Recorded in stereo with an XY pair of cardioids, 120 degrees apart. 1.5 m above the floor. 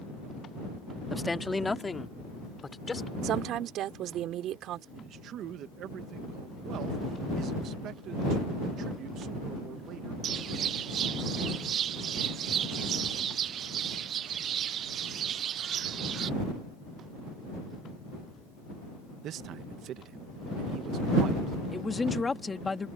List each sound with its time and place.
1.1 s a man speaking: 10° left; by 3.1 s 20° left
3.2 s a woman speaking: 70° right
5.0 s a man speaking: 65° right
10.2 s a bird: 55° right
19.2 s a man speaking: 65° right
21.7 s a woman speaking: 20° left